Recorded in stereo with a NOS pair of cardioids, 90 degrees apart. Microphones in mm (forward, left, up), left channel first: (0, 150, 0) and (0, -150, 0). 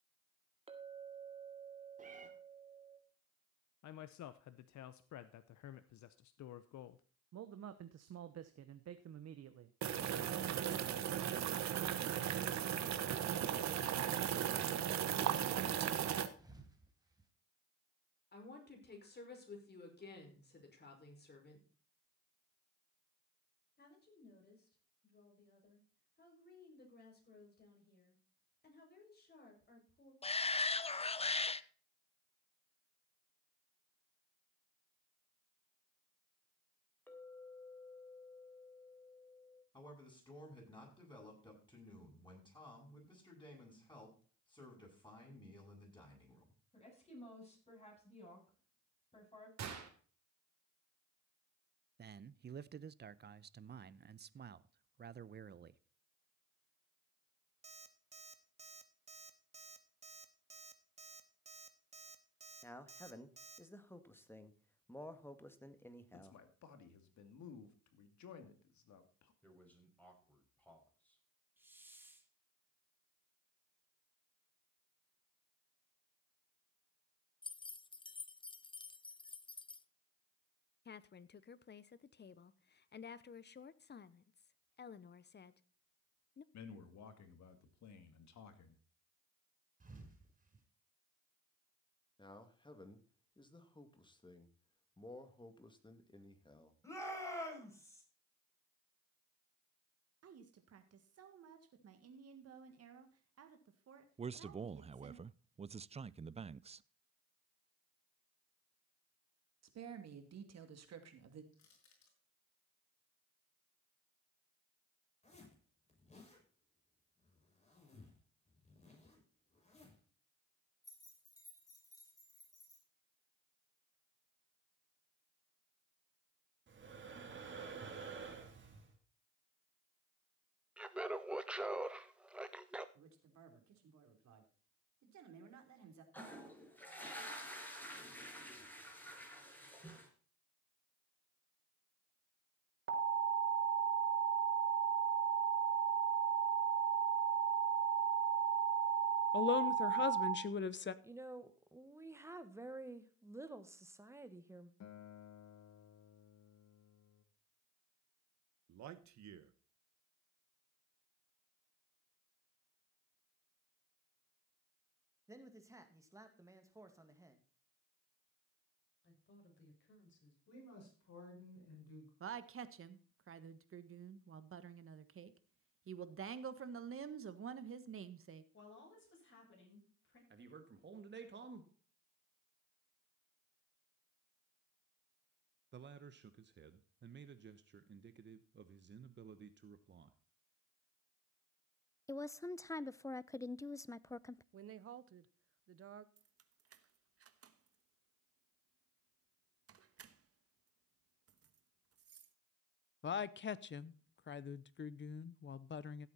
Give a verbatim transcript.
I myself had the tale spread that the hermit possessed a store of gold. Mold them up into small biscuit and bake them immediately. I want to take service with you again, said the traveling servant. Haven't you noticed, drawled the other, how green the grass grows down here, and how very sharp our poor... However, the storm had not developed up to noon when Tom, with Mister Damon's help, served a fine meal in the dining room. For Eskimos, perhaps the oak, prefer... Then he lifted his dark eyes to mine and smiled, rather wearily. Now, heaven is the hopeless thing, more hopeless than any hell. Since my body has been moved, to rejoin it is not possible. There was an awkward pause. Catherine took her place at the table, and after a short silence, Eleanor said, no. Men were walking about the plain and talking. Now, heaven is the hopeless thing, more hopeless than any hell. Loose! I used to practice so much with my Indian bow and arrow out at the fort. Worst of all, however, was the strike in the banks. Spare me a detailed description of the... Which the barber, kitchen boy, replied, the gentleman would not let himself... Alone with her husband, she would have said, you know, we have very little society here. Light year. Then with his hat, he slapped the man's horse on the head. I thought of the occurrences. We must pardon and do... If I catch him, cried the dragoon while buttering another cake, he will dangle from the limbs of one of his namesake. While all this was happening... Prin- Have you heard from home today, Tom? The latter shook his head and made a gesture indicative of his inability to reply. It was some time before I could induce my poor companion. When they halted, the dog... If I catch him, cried the dragoon while buttering it.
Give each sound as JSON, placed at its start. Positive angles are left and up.
{"t": 0.7, "sound": "a clink", "azimuth_deg": -20, "distance_m": 1.9}
{"t": 2.0, "sound": "a cat meowing", "azimuth_deg": -25, "distance_m": 2.0}
{"t": 3.8, "sound": "a man speaking", "azimuth_deg": 70, "distance_m": 0.8}
{"t": 7.3, "sound": "a man speaking", "azimuth_deg": -60, "distance_m": 1.0}
{"t": 9.8, "sound": "boiling", "azimuth_deg": -65, "distance_m": 1.4}
{"t": 16.4, "sound": "a thud", "azimuth_deg": -15, "distance_m": 3.0}
{"t": 18.3, "sound": "a woman speaking", "azimuth_deg": 35, "distance_m": 5.5}
{"t": 23.8, "sound": "a woman speaking", "azimuth_deg": 35, "distance_m": 6.5}
{"t": 30.2, "sound": "a shout", "azimuth_deg": 20, "distance_m": 1.0}
{"t": 37.1, "sound": "a clink", "azimuth_deg": 5, "distance_m": 3.0}
{"t": 39.7, "sound": "a man speaking", "azimuth_deg": 15, "distance_m": 10.0}
{"t": 46.7, "sound": "a woman speaking", "azimuth_deg": 20, "distance_m": 8.0}
{"t": 49.6, "sound": "a gunshot", "azimuth_deg": -65, "distance_m": 3.5}
{"t": 52.0, "sound": "a man speaking", "azimuth_deg": -35, "distance_m": 0.8}
{"t": 57.6, "sound": "an alarm clock", "azimuth_deg": -20, "distance_m": 1.4}
{"t": 62.6, "sound": "a man speaking", "azimuth_deg": 5, "distance_m": 1.8}
{"t": 66.1, "sound": "a man speaking", "azimuth_deg": 70, "distance_m": 2.5}
{"t": 69.4, "sound": "a man speaking", "azimuth_deg": 5, "distance_m": 5.5}
{"t": 71.6, "sound": "a hiss", "azimuth_deg": -5, "distance_m": 1.8}
{"t": 77.4, "sound": "keys jangling", "azimuth_deg": 15, "distance_m": 0.7}
{"t": 80.8, "sound": "a woman speaking", "azimuth_deg": 35, "distance_m": 1.0}
{"t": 86.5, "sound": "a man speaking", "azimuth_deg": 65, "distance_m": 2.5}
{"t": 89.8, "sound": "a thud", "azimuth_deg": -25, "distance_m": 5.0}
{"t": 92.2, "sound": "a man speaking", "azimuth_deg": 15, "distance_m": 2.5}
{"t": 96.8, "sound": "a shout", "azimuth_deg": 10, "distance_m": 7.0}
{"t": 100.2, "sound": "a woman speaking", "azimuth_deg": -55, "distance_m": 1.8}
{"t": 104.2, "sound": "a man speaking", "azimuth_deg": -20, "distance_m": 0.5}
{"t": 109.6, "sound": "a woman speaking", "azimuth_deg": -60, "distance_m": 2.5}
{"t": 111.5, "sound": "crushing", "azimuth_deg": 65, "distance_m": 5.0}
{"t": 115.2, "sound": "a zipper", "azimuth_deg": 20, "distance_m": 6.0}
{"t": 120.8, "sound": "keys jangling", "azimuth_deg": 10, "distance_m": 7.0}
{"t": 126.7, "sound": "breathing", "azimuth_deg": -40, "distance_m": 3.5}
{"t": 130.8, "sound": "laughter", "azimuth_deg": -5, "distance_m": 0.7}
{"t": 132.9, "sound": "a man speaking", "azimuth_deg": -65, "distance_m": 3.5}
{"t": 136.1, "sound": "a toilet flushing", "azimuth_deg": 5, "distance_m": 4.0}
{"t": 142.9, "sound": "an alarm", "azimuth_deg": -40, "distance_m": 4.0}
{"t": 149.3, "sound": "a woman speaking", "azimuth_deg": 40, "distance_m": 1.1}
{"t": 151.0, "sound": "a woman speaking", "azimuth_deg": -10, "distance_m": 1.6}
{"t": 154.8, "sound": "a guitar", "azimuth_deg": 60, "distance_m": 1.6}
{"t": 158.7, "sound": "a man speaking", "azimuth_deg": -65, "distance_m": 1.2}
{"t": 165.3, "sound": "a man speaking", "azimuth_deg": -10, "distance_m": 2.0}
{"t": 169.0, "sound": "a woman speaking", "azimuth_deg": 40, "distance_m": 5.5}
{"t": 170.5, "sound": "a man speaking", "azimuth_deg": 55, "distance_m": 5.5}
{"t": 172.2, "sound": "a woman speaking", "azimuth_deg": -45, "distance_m": 1.4}
{"t": 178.5, "sound": "a woman speaking", "azimuth_deg": 40, "distance_m": 9.5}
{"t": 180.3, "sound": "a man speaking", "azimuth_deg": -35, "distance_m": 1.9}
{"t": 185.7, "sound": "a man speaking", "azimuth_deg": -35, "distance_m": 1.0}
{"t": 192.1, "sound": "a woman speaking", "azimuth_deg": 10, "distance_m": 0.5}
{"t": 194.5, "sound": "a woman speaking", "azimuth_deg": -50, "distance_m": 1.0}
{"t": 196.2, "sound": "keys jangling", "azimuth_deg": -50, "distance_m": 1.3}
{"t": 203.0, "sound": "a woman speaking", "azimuth_deg": 40, "distance_m": 0.8}